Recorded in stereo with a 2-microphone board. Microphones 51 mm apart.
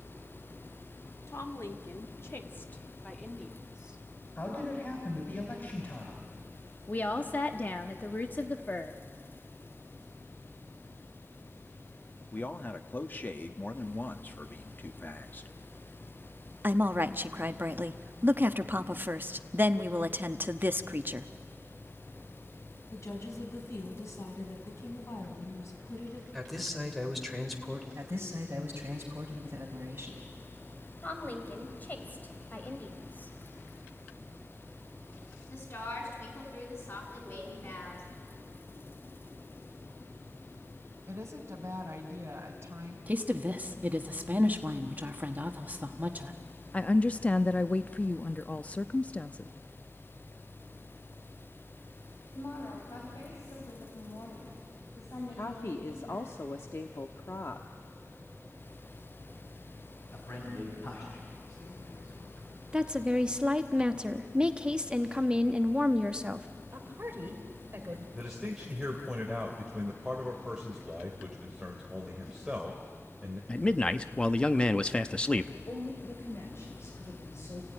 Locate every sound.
1.3 s a woman speaking: 65° left (ahead or behind), 2 m; by 4.0 s 10° right (ahead or behind), 1.7 m
4.4 s a man speaking: 35° left (ahead or behind), 3.5 m
6.9 s a woman speaking: 35° left (ahead or behind), 1.0 m
12.3 s a man speaking: 35° left (ahead or behind), 1.1 m
16.6 s a woman speaking: 35° right (ahead or behind), 0.8 m
22.9 s a woman speaking: 60° left (ahead or behind), 4 m
26.3 s a man speaking: centre (ahead or behind), 2.5 m
27.9 s a man speaking: 40° right (ahead or behind), 3.5 m
31.0 s a woman speaking: 35° left (ahead or behind), 3 m
35.5 s a woman speaking: 50° left (ahead or behind), 5.5 m
41.1 s a woman speaking: 45° right (ahead or behind), 3.5 m
43.1 s a woman speaking: 30° right (ahead or behind), 1.2 m
46.7 s a woman speaking: 25° left (ahead or behind), 0.5 m
52.4 s a woman speaking: 80° left, 4 m
55.4 s a woman speaking: 55° left (ahead or behind), 0.9 m
60.1 s a man speaking: 70° left (ahead or behind), 4.5 m
62.7 s a woman speaking: 15° right (ahead or behind), 0.9 m
66.7 s a woman speaking: 40° right (ahead or behind), 3 m
68.1 s a man speaking: 5° right (ahead or behind), 2 m
73.5 s a man speaking: 20° left (ahead or behind), 0.6 m
75.7 s a woman speaking: 60° left (ahead or behind), 2.5 m